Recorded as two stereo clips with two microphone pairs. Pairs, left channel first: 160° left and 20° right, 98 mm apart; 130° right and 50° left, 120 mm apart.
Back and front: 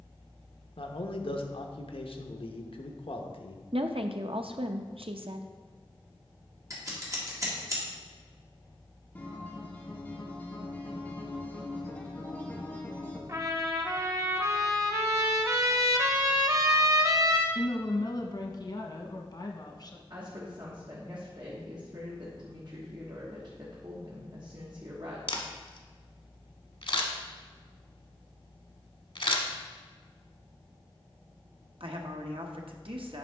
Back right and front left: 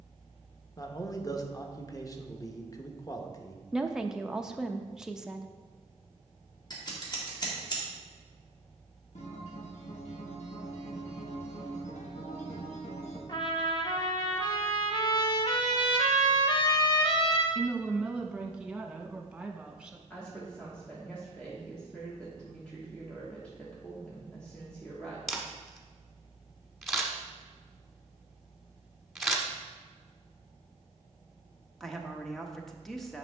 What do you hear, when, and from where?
0.8 s a man speaking: 175° left, 0.9 m
3.7 s a woman speaking: 35° right, 0.6 m
6.7 s scissors: 75° right, 1.9 m
9.2 s a guitar: 130° right, 1.4 m
13.3 s a trumpet: 75° right, 0.9 m
17.6 s a woman speaking: 130° left, 1.0 m
20.1 s a woman speaking: 50° right, 1.3 m
25.3 s a camera shutter: 145° left, 1.1 m
31.8 s a woman speaking: 40° right, 1.0 m